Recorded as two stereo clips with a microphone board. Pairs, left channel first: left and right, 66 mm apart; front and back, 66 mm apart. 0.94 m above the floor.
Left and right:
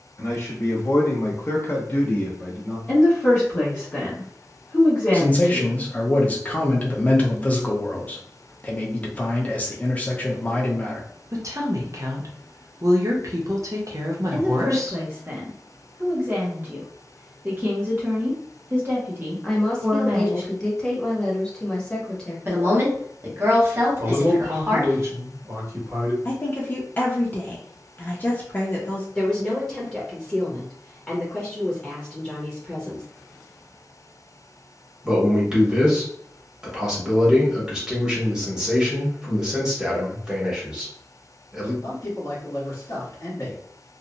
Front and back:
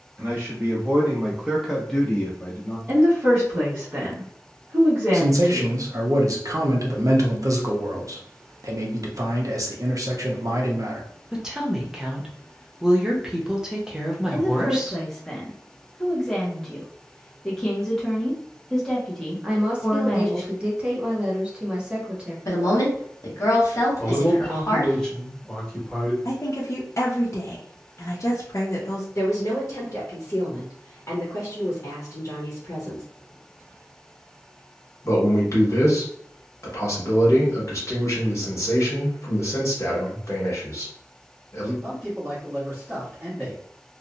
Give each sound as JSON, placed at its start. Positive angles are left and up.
{"t": 0.2, "sound": "a man speaking", "azimuth_deg": 130, "distance_m": 1.4}
{"t": 2.9, "sound": "a woman speaking", "azimuth_deg": 140, "distance_m": 1.1}
{"t": 5.1, "sound": "a man speaking", "azimuth_deg": 155, "distance_m": 0.7}
{"t": 11.3, "sound": "a woman speaking", "azimuth_deg": -105, "distance_m": 0.8}
{"t": 14.3, "sound": "a woman speaking", "azimuth_deg": -85, "distance_m": 0.7}
{"t": 19.4, "sound": "a woman speaking", "azimuth_deg": 140, "distance_m": 0.8}
{"t": 22.4, "sound": "a woman speaking", "azimuth_deg": -35, "distance_m": 1.2}
{"t": 24.0, "sound": "a man speaking", "azimuth_deg": -75, "distance_m": 1.2}
{"t": 26.2, "sound": "a woman speaking", "azimuth_deg": 30, "distance_m": 0.6}
{"t": 29.1, "sound": "a woman speaking", "azimuth_deg": 5, "distance_m": 0.9}
{"t": 35.0, "sound": "a man speaking", "azimuth_deg": -15, "distance_m": 1.3}
{"t": 41.8, "sound": "a man speaking", "azimuth_deg": 115, "distance_m": 1.1}